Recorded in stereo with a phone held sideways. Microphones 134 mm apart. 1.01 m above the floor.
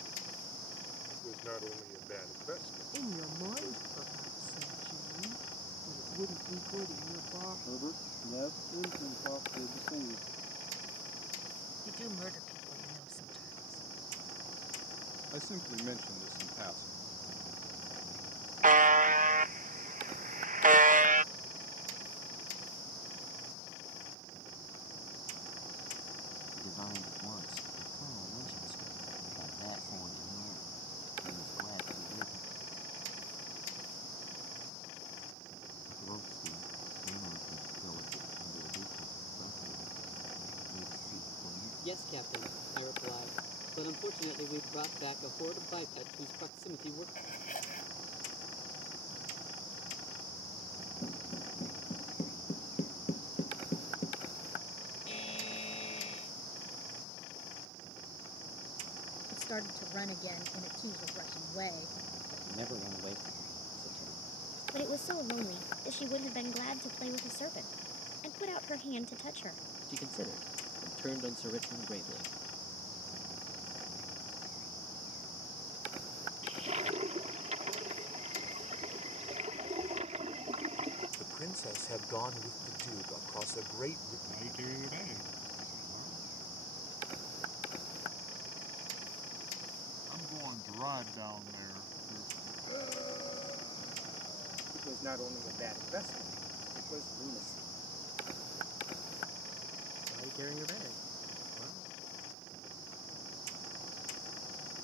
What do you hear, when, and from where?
1.1 s a man speaking: 10° left (ahead or behind)
2.9 s a woman speaking: 35° right (ahead or behind)
7.7 s a man speaking: 45° left (ahead or behind)
11.8 s a woman speaking: 5° left (ahead or behind)
15.3 s a man speaking: 20° right (ahead or behind)
18.6 s a buzzer: 75° right (ahead or behind)
26.6 s a man speaking: 35° left (ahead or behind)
35.9 s a man speaking: 50° left (ahead or behind)
41.8 s a man speaking: 50° left (ahead or behind)
47.1 s a zipper: 85° left
51.0 s footsteps: 50° left (ahead or behind); by 54.1 s 75° left (ahead or behind)
55.1 s a buzzer: 50° left (ahead or behind)
59.3 s a woman speaking: 25° left (ahead or behind)
62.5 s a man speaking: 45° right (ahead or behind)
64.7 s a woman speaking: 60° left (ahead or behind)
69.9 s a man speaking: 5° left (ahead or behind)
76.4 s a toilet flushing: 60° right (ahead or behind)
81.2 s a man speaking: 20° left (ahead or behind)
84.3 s a man speaking: 80° right
90.1 s a man speaking: 30° right (ahead or behind)
92.6 s a shout: 40° left (ahead or behind)
94.7 s a man speaking: 20° right (ahead or behind)
100.1 s a man speaking: 30° right (ahead or behind)